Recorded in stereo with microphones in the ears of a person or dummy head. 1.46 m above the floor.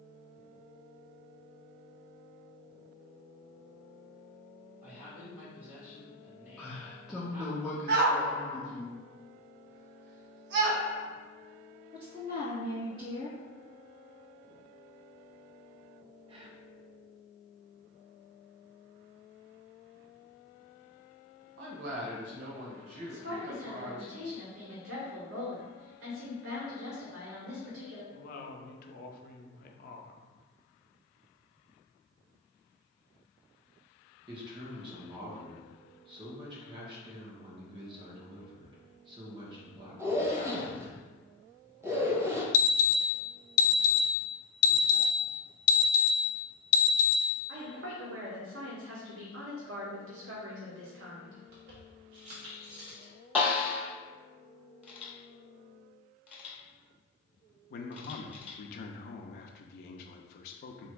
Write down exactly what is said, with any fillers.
Don't know what is wrong with you. What's the matter, Mary dear? I'm glad it was no one but you, Spartacus had a because... reputation of being a dreadful roller, and seemed bound to justify it on this particular... Allow me to offer you my arm. Its terms on offer. So much cash down when the goods are delivered. So much in blackmail. I am quite aware that science has to be on its guard with discoveries of this kind. When Muhammad returned home after the angel had first spoken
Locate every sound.
4.8 s a man speaking: 5° right (ahead or behind), 1.8 m
6.6 s a man speaking: 15° left (ahead or behind), 0.8 m
7.9 s a shout: 60° right (ahead or behind), 0.7 m
11.9 s a woman speaking: 25° right (ahead or behind), 2.0 m
16.3 s whispering: 30° right (ahead or behind), 0.5 m
21.6 s a man speaking: 60° right (ahead or behind), 1.1 m
23.1 s a woman speaking: 85° right, 1.5 m
28.1 s a woman speaking: 70° left (ahead or behind), 0.7 m
34.3 s a man speaking: 25° right (ahead or behind), 1.5 m
40.0 s a zipper: 10° right (ahead or behind), 1.1 m
42.5 s an alarm: 45° left (ahead or behind), 1.5 m
47.5 s a woman speaking: 75° right (ahead or behind), 1.5 m
51.5 s keys jangling: 55° right (ahead or behind), 1.3 m
53.4 s a snare drum: 10° left (ahead or behind), 1.7 m
54.8 s a camera shutter: 15° left (ahead or behind), 1.2 m
57.7 s a man speaking: 55° left (ahead or behind), 0.7 m